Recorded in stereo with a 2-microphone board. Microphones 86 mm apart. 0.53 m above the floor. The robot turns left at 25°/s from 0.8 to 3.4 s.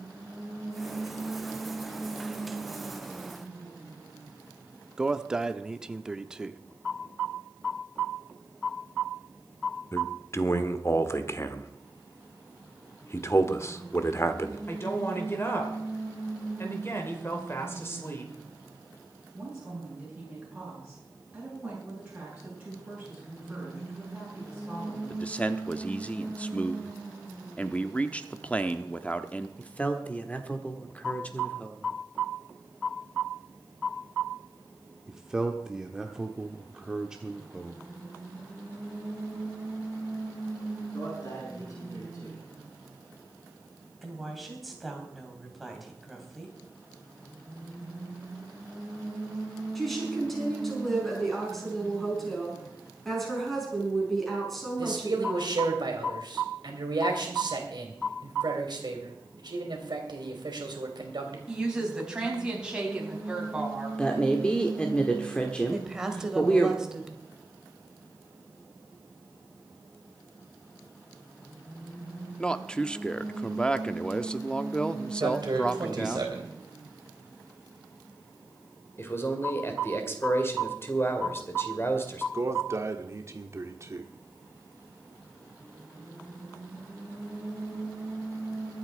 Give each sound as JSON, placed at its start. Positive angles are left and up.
{"t": 5.0, "sound": "a man speaking", "side_deg": -10, "distance_m": 0.7}
{"t": 9.9, "sound": "a man speaking", "side_deg": 35, "distance_m": 1.2}
{"t": 14.7, "sound": "a woman speaking", "side_deg": 30, "distance_m": 2.5}
{"t": 19.3, "sound": "a woman speaking", "side_deg": -15, "distance_m": 7.5}
{"t": 25.1, "sound": "a man speaking", "side_deg": 15, "distance_m": 0.6}
{"t": 29.6, "sound": "a man speaking", "side_deg": 20, "distance_m": 1.6}
{"t": 35.1, "sound": "a man speaking", "side_deg": -10, "distance_m": 1.0}
{"t": 40.9, "sound": "a man speaking", "side_deg": 45, "distance_m": 5.5}
{"t": 44.0, "sound": "a woman speaking", "side_deg": 0, "distance_m": 3.5}
{"t": 49.8, "sound": "a woman speaking", "side_deg": 0, "distance_m": 6.0}
{"t": 54.8, "sound": "a man speaking", "side_deg": -65, "distance_m": 3.0}
{"t": 61.5, "sound": "a woman speaking", "side_deg": -10, "distance_m": 4.5}
{"t": 64.0, "sound": "a woman speaking", "side_deg": 15, "distance_m": 1.4}
{"t": 65.7, "sound": "a woman speaking", "side_deg": -10, "distance_m": 2.0}
{"t": 72.4, "sound": "a man speaking", "side_deg": 10, "distance_m": 0.7}
{"t": 75.2, "sound": "a man speaking", "side_deg": -65, "distance_m": 3.5}
{"t": 79.0, "sound": "a man speaking", "side_deg": 30, "distance_m": 2.5}
{"t": 82.3, "sound": "a man speaking", "side_deg": -40, "distance_m": 1.4}